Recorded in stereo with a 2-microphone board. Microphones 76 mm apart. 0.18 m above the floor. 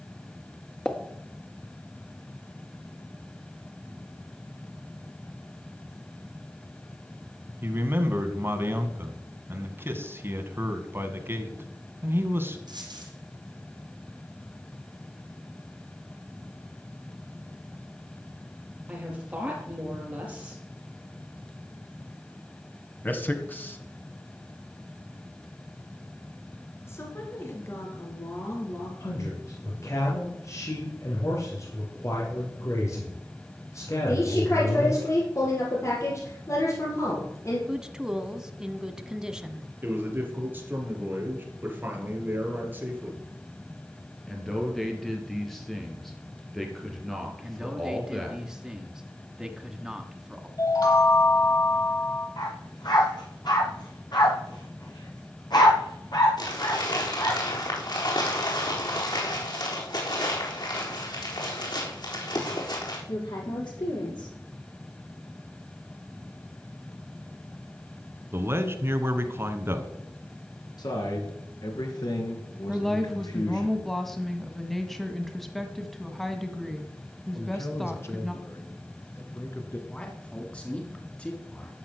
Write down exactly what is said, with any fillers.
He remembered Maryanka and the kiss he had heard by the gate, and he was... I have thought, more or less. Essex. So when they had gone a long, long... Hundreds of cattle, sheep, and horses were quietly grazing. These, she cried joyously, holding up the package. Letters from home, and good tools in good condition. It was a difficult, stormy voyage, but finally they arrived safely. And though they did these things, they could not, and for though all they did that. these things, they could not, for all. You've had no experience. The ledge near where we climbed up. Inside, everything was Her life was the normal blossoming of a nature introspective to a high degree, whose best thought could not... White folks need particular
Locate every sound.
0.8 s a pop: 10° left (ahead or behind), 1.0 m
7.6 s a man speaking: 30° right (ahead or behind), 1.8 m
12.7 s a dropped coin: 70° right (ahead or behind), 3.5 m
18.9 s a woman speaking: 15° right (ahead or behind), 5.5 m
23.0 s a man speaking: 25° left (ahead or behind), 1.6 m
26.9 s a woman speaking: 35° left (ahead or behind), 3 m
29.0 s a man speaking: 40° left (ahead or behind), 4 m
34.1 s a woman speaking: 40° left (ahead or behind), 4.5 m
37.7 s a woman speaking: 5° right (ahead or behind), 1.1 m
39.8 s a man speaking: 25° right (ahead or behind), 3.5 m
44.3 s a man speaking: 5° left (ahead or behind), 3 m
47.4 s a man speaking: 5° right (ahead or behind), 1.4 m
50.6 s a chime: 55° left (ahead or behind), 2.5 m
52.4 s a dog barking: 65° left (ahead or behind), 5.5 m
56.4 s crumpling: 70° left (ahead or behind), 4 m
63.1 s a woman speaking: 80° left, 8 m
68.3 s a man speaking: 30° right (ahead or behind), 1.7 m
70.8 s a man speaking: 65° left (ahead or behind), 3.5 m
72.7 s a woman speaking: 5° left (ahead or behind), 1.6 m
77.3 s a man speaking: 35° left (ahead or behind), 2.5 m
79.9 s a man speaking: 15° left (ahead or behind), 1.9 m